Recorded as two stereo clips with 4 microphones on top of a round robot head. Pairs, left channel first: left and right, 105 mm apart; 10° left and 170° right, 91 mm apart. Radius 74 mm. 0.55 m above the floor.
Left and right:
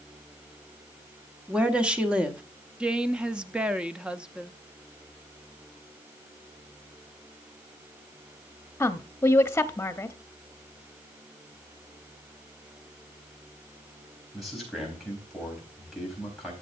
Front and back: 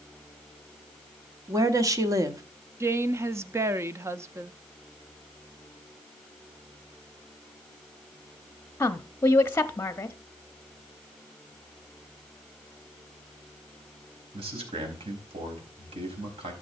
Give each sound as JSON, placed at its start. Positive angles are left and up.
{"t": 1.5, "sound": "a woman speaking", "azimuth_deg": -165, "distance_m": 1.2}
{"t": 2.8, "sound": "a woman speaking", "azimuth_deg": -165, "distance_m": 0.7}
{"t": 8.8, "sound": "a woman speaking", "azimuth_deg": 45, "distance_m": 0.9}
{"t": 14.3, "sound": "a man speaking", "azimuth_deg": 180, "distance_m": 4.5}